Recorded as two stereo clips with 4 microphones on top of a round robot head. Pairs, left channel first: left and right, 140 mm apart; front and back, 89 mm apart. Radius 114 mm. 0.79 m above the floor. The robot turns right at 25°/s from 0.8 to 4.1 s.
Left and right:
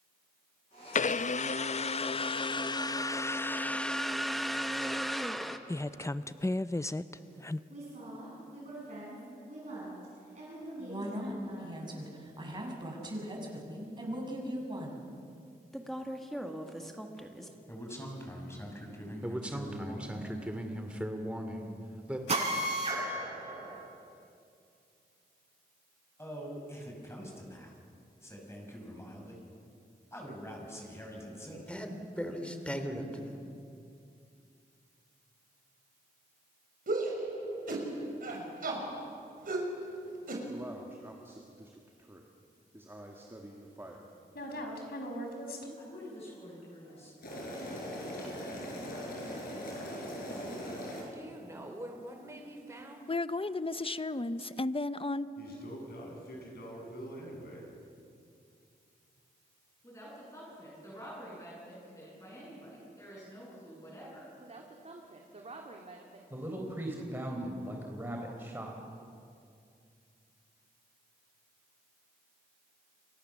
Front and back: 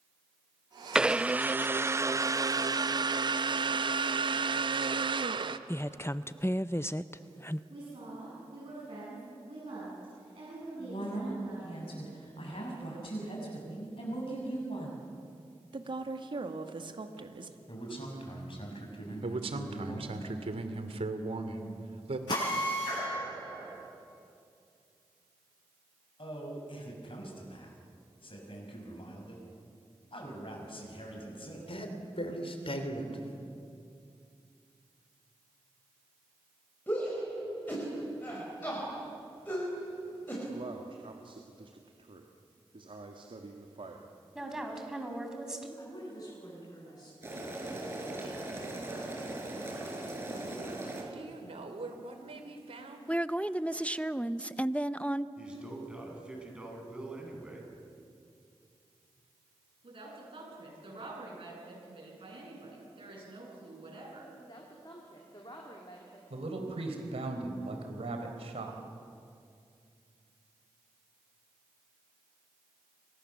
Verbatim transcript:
He had come to pay a visit, and we saw, we were friends, we loved, and please... Why not? He answered. I have brought two heads with me, and will give you one. The god or hero of the sculptors. I would sometimes, after giving, I would sometimes, after giving him fair warning, let... Oh, if it comes to that, said Vancouver mildly, I would rather see Harrington sing. And barely staggered up to me. Eyes studying the fire. No doubt, Kenilworth was too. I might have escorted her us. Do you know where what may be found? We are going to Missus Sherwin's, and then on. He's doped out a fifty dollar bill anyway. Without the thumbprint, the robbery might have been committed by anybody. There is no clue whatever. Without the thumbprint, the robbery might have been. The little priest bounded like a rabbit shot.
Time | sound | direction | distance
0.9 | a blender | 100° left | 0.8 m
5.7 | a woman speaking | 40° left | 0.5 m
7.7 | a woman speaking | 135° right | 7.5 m
10.8 | a woman speaking | 30° right | 7 m
15.7 | a woman speaking | straight behind | 1.9 m
17.7 | a man speaking | 20° left | 6.5 m
19.2 | a man speaking | 175° right | 2.5 m
22.3 | a drill | 50° right | 9.5 m
26.2 | a man speaking | 20° left | 6 m
31.7 | a man speaking | 10° left | 3 m
36.9 | a shout | 75° right | 5.5 m
40.5 | a man speaking | 165° right | 2.0 m
44.4 | a woman speaking | 95° left | 5.5 m
45.8 | a woman speaking | 45° left | 8.5 m
47.2 | boiling | 120° left | 6.5 m
51.1 | a woman speaking | 165° right | 3 m
53.1 | a woman speaking | 70° left | 0.9 m
55.4 | a man speaking | 100° left | 8 m
59.8 | a woman speaking | 160° left | 10 m
64.4 | a woman speaking | 50° right | 2.5 m
66.3 | a man speaking | 170° right | 4 m